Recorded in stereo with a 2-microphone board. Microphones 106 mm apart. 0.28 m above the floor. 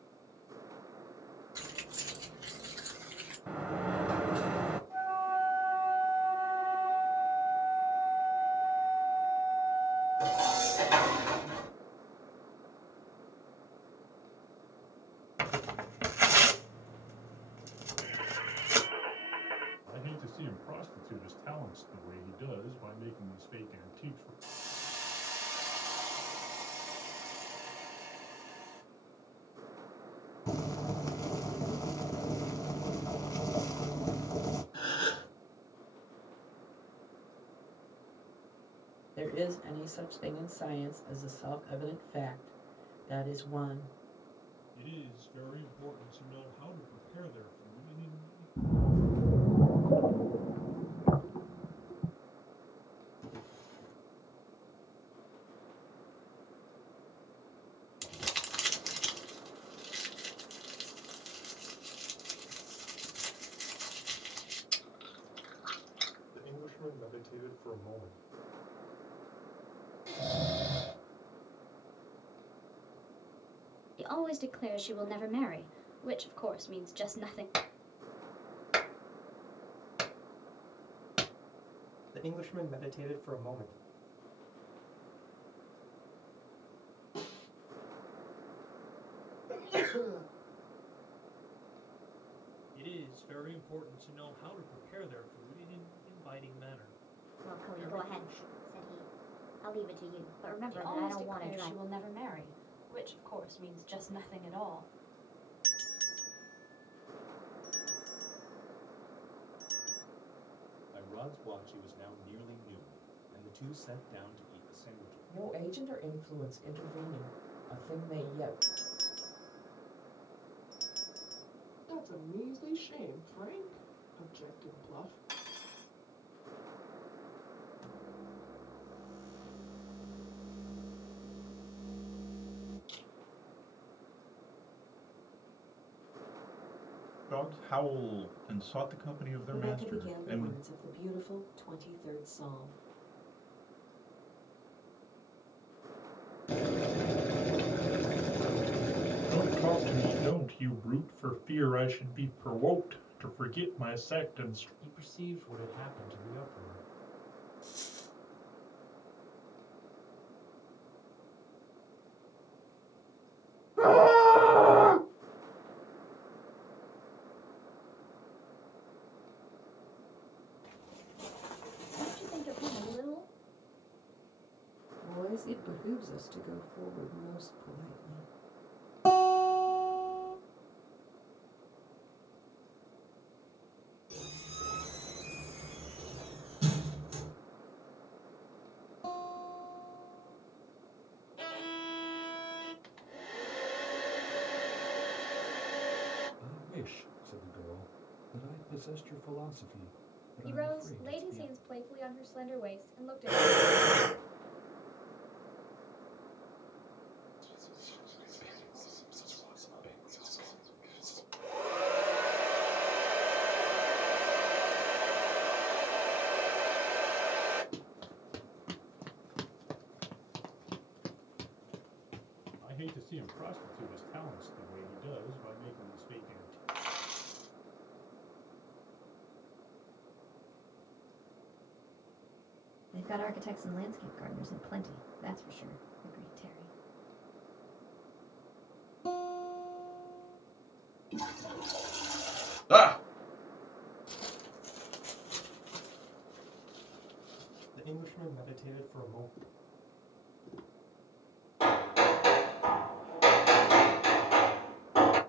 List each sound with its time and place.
1.6 s keys jangling: 35° right (ahead or behind), 1.7 m; by 3.4 s 15° right (ahead or behind), 1.2 m
3.5 s a sliding door: 10° right (ahead or behind), 0.8 m
4.9 s a flute: 25° right (ahead or behind), 0.8 m
10.2 s dishes clattering: 30° right (ahead or behind), 1.6 m
15.4 s tearing paper: 25° right (ahead or behind), 0.6 m
18.0 s singing: 40° right (ahead or behind), 0.7 m
19.9 s a man speaking: 40° right (ahead or behind), 1.6 m
24.4 s a hiss: 30° right (ahead or behind), 1.5 m
30.5 s boiling: 35° left (ahead or behind), 0.6 m
34.7 s a gasp: 50° left (ahead or behind), 2 m
39.2 s a woman speaking: 25° left (ahead or behind), 1.7 m
44.8 s a man speaking: 55° left (ahead or behind), 2.5 m
48.6 s a splash: 70° left (ahead or behind), 0.5 m
53.2 s a drawer: 30° left (ahead or behind), 1.3 m
58.0 s crumpling: centre (ahead or behind), 1.3 m
64.7 s chewing: 10° left (ahead or behind), 1.7 m
66.3 s a man speaking: 55° left (ahead or behind), 2.5 m
70.1 s snoring: 30° right (ahead or behind), 1.3 m
74.0 s a woman speaking: 5° right (ahead or behind), 1.0 m
77.5 s a clap: 5° right (ahead or behind), 1.3 m
82.1 s a man speaking: centre (ahead or behind), 1.4 m
87.2 s a snare drum: 60° left (ahead or behind), 2 m
89.5 s a sneeze: 25° right (ahead or behind), 1.8 m
92.8 s a man speaking: 15° left (ahead or behind), 1.3 m
97.4 s a woman speaking: 15° left (ahead or behind), 1.0 m
100.7 s a woman speaking: 20° right (ahead or behind), 2 m
105.6 s a doorbell: 10° left (ahead or behind), 1.5 m
110.9 s a man speaking: 45° right (ahead or behind), 1.3 m
115.3 s a woman speaking: 30° right (ahead or behind), 1.7 m
118.6 s a doorbell: 10° right (ahead or behind), 1.7 m
121.9 s a woman speaking: 55° left (ahead or behind), 2.5 m
125.3 s cutlery clinking: 30° right (ahead or behind), 1.1 m
127.8 s a microwave: 40° right (ahead or behind), 1.7 m
132.9 s a camera shutter: 50° left (ahead or behind), 2.5 m
137.3 s a man speaking: 10° left (ahead or behind), 1.1 m
139.5 s a woman speaking: 45° left (ahead or behind), 2.5 m
146.5 s boiling: 20° left (ahead or behind), 1.7 m
149.3 s a man speaking: 25° left (ahead or behind), 1.5 m
154.8 s a man speaking: 55° left (ahead or behind), 2.5 m
157.6 s a dropped coin: 35° left (ahead or behind), 0.9 m
163.8 s a scream: 10° right (ahead or behind), 0.9 m
170.6 s footsteps: 80° left, 2.0 m; by 173.0 s 50° left (ahead or behind), 0.6 m
172.0 s a woman speaking: 10° left (ahead or behind), 1.0 m
175.0 s a woman speaking: 55° left (ahead or behind), 2.0 m
179.1 s a guitar: 20° left (ahead or behind), 1.2 m
184.1 s a squeak: 75° right (ahead or behind), 1.2 m
189.0 s a guitar: 55° left (ahead or behind), 0.9 m
191.4 s a violin: 55° left (ahead or behind), 0.8 m
192.8 s a hair dryer: 5° left (ahead or behind), 1.2 m
196.4 s a man speaking: 20° left (ahead or behind), 1.0 m
200.4 s a woman speaking: centre (ahead or behind), 1.2 m
203.3 s breathing: 25° right (ahead or behind), 0.7 m
207.4 s whispering: 35° left (ahead or behind), 1.7 m
211.3 s a hair dryer: 20° right (ahead or behind), 1.2 m
217.7 s running footsteps: 40° right (ahead or behind), 1.4 m; by 223.4 s 85° left, 2 m
222.6 s a man speaking: 45° right (ahead or behind), 1.8 m
226.7 s a dropped coin: 10° right (ahead or behind), 1.1 m
232.9 s a woman speaking: 25° right (ahead or behind), 1.5 m
239.1 s a guitar: 65° left (ahead or behind), 1.1 m
241.1 s a toilet flushing: 75° left (ahead or behind), 2 m
242.7 s a shout: 10° left (ahead or behind), 0.9 m
244.1 s footsteps: 50° left (ahead or behind), 0.7 m
247.8 s a man speaking: 50° left (ahead or behind), 2.5 m
249.4 s tapping: 45° left (ahead or behind), 1.7 m
251.6 s hammering: 75° left (ahead or behind), 1.8 m